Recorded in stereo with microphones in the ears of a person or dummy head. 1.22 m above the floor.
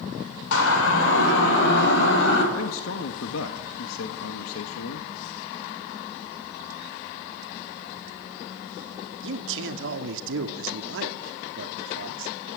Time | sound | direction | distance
0.5 | a siren | 75° left (ahead or behind) | 4.5 m
2.5 | a man speaking | 75° left (ahead or behind) | 2.0 m
9.2 | a man speaking | 75° right (ahead or behind) | 2 m